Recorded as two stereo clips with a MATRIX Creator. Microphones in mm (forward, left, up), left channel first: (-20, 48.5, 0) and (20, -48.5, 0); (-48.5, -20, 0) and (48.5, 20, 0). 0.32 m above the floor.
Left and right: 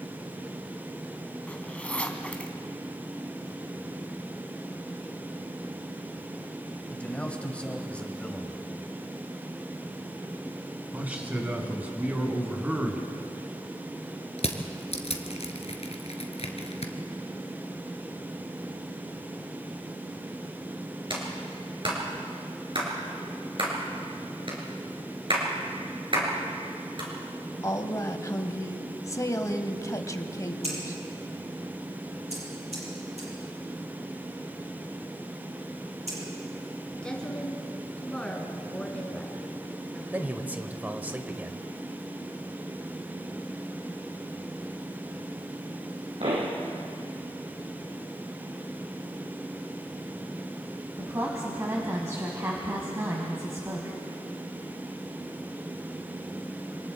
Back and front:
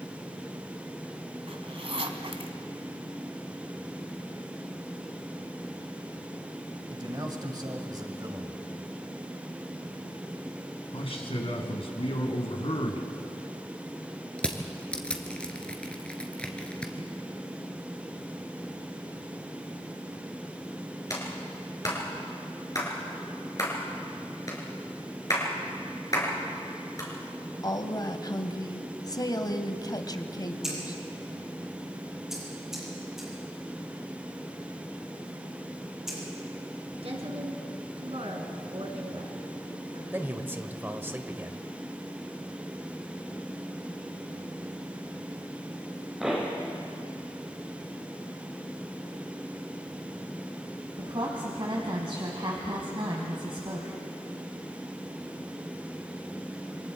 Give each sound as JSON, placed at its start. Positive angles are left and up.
{"t": 1.5, "sound": "a zipper", "azimuth_deg": 35, "distance_m": 1.7}
{"t": 6.9, "sound": "a man speaking", "azimuth_deg": 40, "distance_m": 2.0}
{"t": 10.9, "sound": "a man speaking", "azimuth_deg": -140, "distance_m": 3.5}
{"t": 14.4, "sound": "crushing", "azimuth_deg": 120, "distance_m": 1.8}
{"t": 21.1, "sound": "a clap", "azimuth_deg": -100, "distance_m": 4.5}
{"t": 27.6, "sound": "a woman speaking", "azimuth_deg": 165, "distance_m": 1.4}
{"t": 30.6, "sound": "scissors", "azimuth_deg": -65, "distance_m": 7.0}
{"t": 37.0, "sound": "a woman speaking", "azimuth_deg": 35, "distance_m": 3.5}
{"t": 40.1, "sound": "a man speaking", "azimuth_deg": -15, "distance_m": 1.2}
{"t": 46.2, "sound": "a pop", "azimuth_deg": -65, "distance_m": 4.5}
{"t": 51.0, "sound": "a woman speaking", "azimuth_deg": -5, "distance_m": 2.5}